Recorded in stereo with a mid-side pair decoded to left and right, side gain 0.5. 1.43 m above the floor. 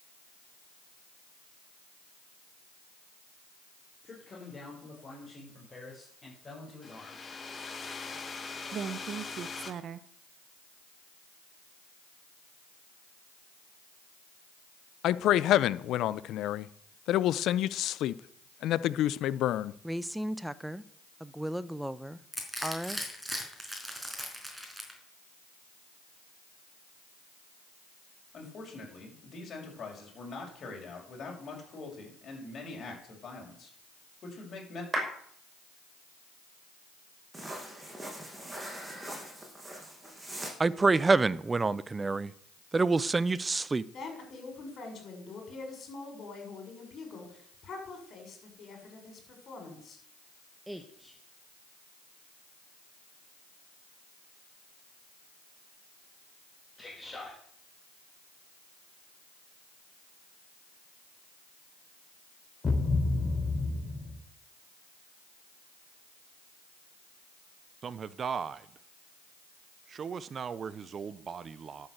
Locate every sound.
4.0 s a man speaking: 30° left, 5 m; by 7.4 s 20° left, 7.5 m
6.8 s a hair dryer: 30° left, 2.0 m
8.7 s a woman speaking: 55° right, 1.0 m
15.0 s a man speaking: 65° left, 0.7 m
19.8 s a woman speaking: 5° right, 0.8 m
22.3 s crushing: 10° right, 4.5 m
28.3 s a man speaking: 45° left, 6 m
34.9 s a clap: 25° right, 5.5 m
37.3 s footsteps: 15° right, 5.5 m
40.6 s a man speaking: 25° right, 0.7 m
43.9 s a woman speaking: 50° left, 6.5 m
50.7 s a woman speaking: 5° right, 1.4 m
56.8 s a man speaking: 20° left, 3 m
62.6 s a thud: 30° left, 2.5 m
67.8 s a man speaking: 45° right, 0.8 m